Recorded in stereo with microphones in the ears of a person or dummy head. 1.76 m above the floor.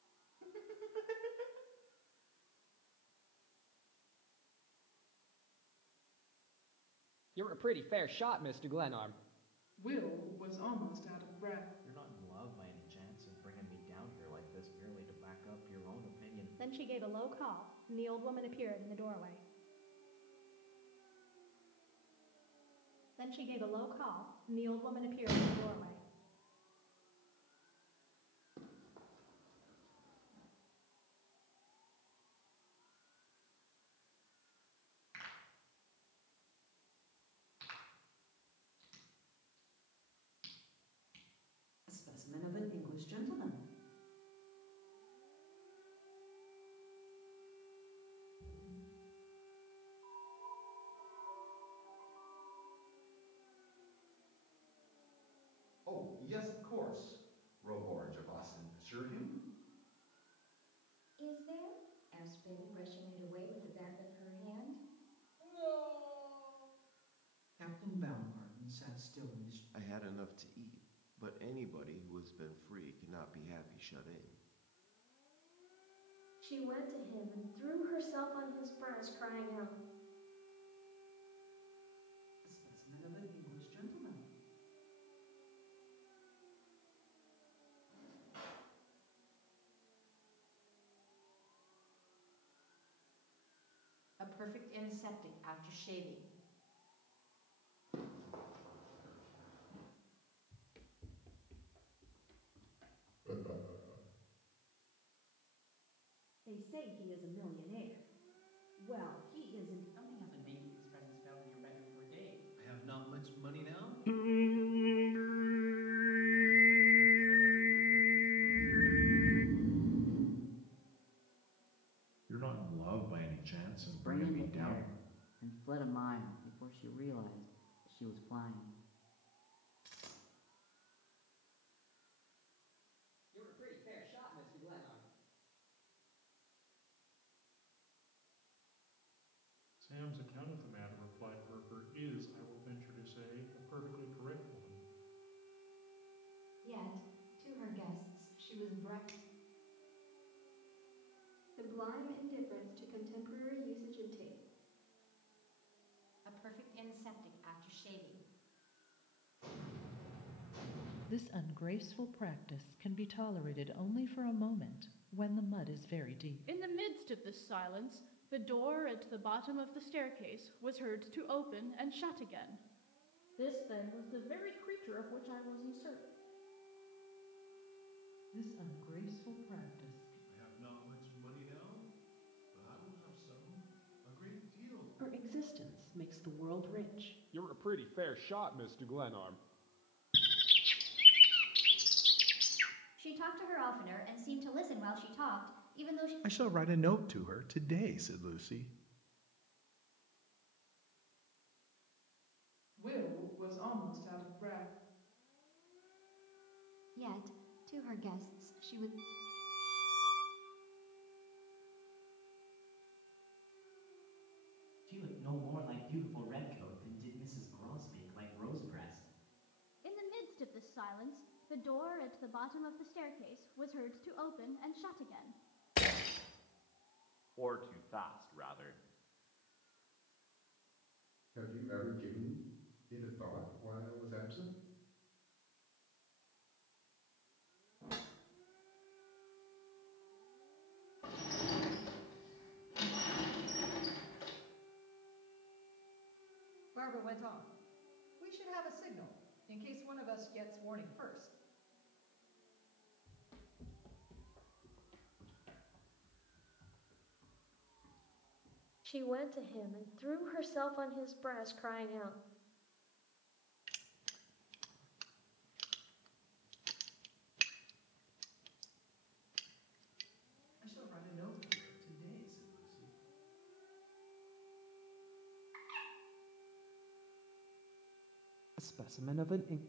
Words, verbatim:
You're a pretty fair shot, Mister Glenarm. Will was almost out of breath. You're not in love by any chance and bringing me down here like this merely to back up your own opinion. Then she gave a low call, and the old woman appeared in the doorway. Then she gave a low call, and the old woman appeared in the doorway. A specimen of an English gentleman. Oh, yes, of course, Rohor Javasan assured him. Is there? asked Betty, brushing it away with the back of her hand. No! Captain Baumgarten sat still in his... I had enough to eat, but anybody who has been free cannot be happy shut in. She went to him and threw herself on his breast, crying out, a specimen of an English gentleman. A perfect antiseptic after shaving. They say he is a millionaire. Well, he isn't. Something hasn't made his presence felt in your bedroom for days. I have not much money now. You're not in love by any chance and bringing me down. And fled a mile before she realized that she was flying. You're a pretty fair shot, Mister Glenarm. Sam's account of the matter, replied Burger, is, I will venture to say, a perfectly correct one. Yet, to her guests, she was bright. Sublime indifference to contemporary usage and taste. A perfect antiseptic after shaving. This ungraceful practice can be tolerated only for a moment when the mud is very deep. In the midst of this silence, the door at the bottom of the staircase was heard to open and shut again. This, then, was the very creature of which I was in search. This ungraceful practice. I have not much money now, but I will have some. A great deal. Her existence makes the world rich. You're a pretty fair shot, Mister Glenarm. She talked to her oftener and seemed to listen while she talked, even though she... I shall write a note to her today, said Lucy. Will was almost out of breath. Yet, to her guests, she was... She looked no more like beautiful Redcoat than did Missus Grosbeak like Rosebreast. In the midst of this silence, the door at the bottom of the staircase was heard to open and shut again. Or too fast, rather. Have you ever given it a thought while I was absent? Barbara went on. We should have a signal, in case one of us gets warning first. She went to him and threw herself on his breast, crying out, I shall write a note to her today, said Lucy. A specimen of an ink.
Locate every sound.
0.4 s laughter: 50° right (ahead or behind), 2.5 m
7.4 s a man speaking: 30° right (ahead or behind), 0.5 m
9.8 s a woman speaking: 50° left (ahead or behind), 1.9 m
11.8 s a man speaking: 15° right (ahead or behind), 1.9 m
16.6 s a woman speaking: 40° right (ahead or behind), 0.9 m
23.2 s a woman speaking: 45° right (ahead or behind), 1.8 m
25.3 s an explosion: 55° right (ahead or behind), 3.5 m
28.6 s running footsteps: 45° right (ahead or behind), 3 m; by 30.5 s 55° right (ahead or behind), 3.5 m
35.1 s a pop: 70° right (ahead or behind), 5.5 m
41.9 s a woman speaking: 55° right (ahead or behind), 4 m
48.4 s a splash: 20° right (ahead or behind), 8 m
50.0 s a piano: 35° right (ahead or behind), 6.5 m
55.9 s a man speaking: 65° right (ahead or behind), 6 m
61.2 s a woman speaking: 85° right, 5.5 m
65.4 s a man speaking: 55° right (ahead or behind), 9 m
67.6 s a man speaking: 65° right (ahead or behind), 3.5 m
69.7 s a man speaking: 55° right (ahead or behind), 0.8 m
76.4 s a woman speaking: 75° right (ahead or behind), 4 m
82.4 s a woman speaking: 65° right (ahead or behind), 4 m
87.9 s a drawer: 55° right (ahead or behind), 7 m
94.2 s a woman speaking: 55° right (ahead or behind), 2.5 m
97.9 s running footsteps: 30° right (ahead or behind), 3.5 m; by 99.8 s 35° right (ahead or behind), 4.5 m
100.5 s running footsteps: 10° left (ahead or behind), 1.8 m; by 103.2 s 60° right (ahead or behind), 4 m
103.2 s laughter: 25° right (ahead or behind), 4.5 m
106.5 s a woman speaking: 15° right (ahead or behind), 1.7 m
110.0 s a man speaking: 75° right (ahead or behind), 6.5 m
112.6 s a man speaking: 75° right (ahead or behind), 3.5 m
114.1 s singing: 45° left (ahead or behind), 0.6 m
118.5 s snoring: 35° right (ahead or behind), 7 m
122.3 s a man speaking: 55° right (ahead or behind), 1.4 m
123.8 s a man speaking: 55° left (ahead or behind), 0.9 m
129.8 s a dropped coin: 45° right (ahead or behind), 2 m
133.3 s a man speaking: 35° right (ahead or behind), 4 m
139.8 s a man speaking: 75° right (ahead or behind), 3 m
146.6 s a woman speaking: 35° right (ahead or behind), 6.5 m
149.1 s scissors: 65° right (ahead or behind), 3.5 m
151.6 s a woman speaking: 65° right (ahead or behind), 4.5 m
156.2 s a woman speaking: 55° right (ahead or behind), 2.5 m
159.4 s an explosion: 55° right (ahead or behind), 6 m
161.1 s a woman speaking: 35° left (ahead or behind), 0.6 m
166.5 s a woman speaking: 40° right (ahead or behind), 0.7 m
173.4 s a woman speaking: 40° left (ahead or behind), 1.1 m
178.3 s a woman speaking: 15° left (ahead or behind), 2 m
180.3 s a man speaking: 50° right (ahead or behind), 7 m
185.0 s a woman speaking: 40° right (ahead or behind), 1.6 m
187.3 s a man speaking: 20° right (ahead or behind), 0.5 m
190.1 s a bird: 5° left (ahead or behind), 0.8 m
193.0 s a woman speaking: 50° right (ahead or behind), 2 m
196.2 s a man speaking: 35° right (ahead or behind), 0.5 m
202.8 s a woman speaking: 60° right (ahead or behind), 6 m
207.0 s a woman speaking: 80° right, 1.3 m
209.0 s a violin: 85° right, 5.5 m
214.9 s a man speaking: 70° right (ahead or behind), 7.5 m
219.8 s a woman speaking: 85° left, 0.6 m
225.8 s breaking glass: 45° left (ahead or behind), 2 m
227.4 s a man speaking: 10° left (ahead or behind), 1.0 m
231.3 s a man speaking: 45° right (ahead or behind), 4.5 m
237.8 s a whoosh: 15° right (ahead or behind), 1.0 m
241.0 s dishes clattering: 20° left (ahead or behind), 2 m
246.8 s a woman speaking: 70° right (ahead or behind), 2.5 m
253.1 s running footsteps: 15° left (ahead or behind), 3 m; by 258.6 s 65° right (ahead or behind), 4.5 m
258.9 s a woman speaking: 5° left (ahead or behind), 1.0 m
263.7 s crushing: 40° right (ahead or behind), 0.6 m
270.6 s a man speaking: 50° right (ahead or behind), 6 m
275.5 s a bird: 80° right, 6 m
278.6 s a woman speaking: 15° right (ahead or behind), 0.5 m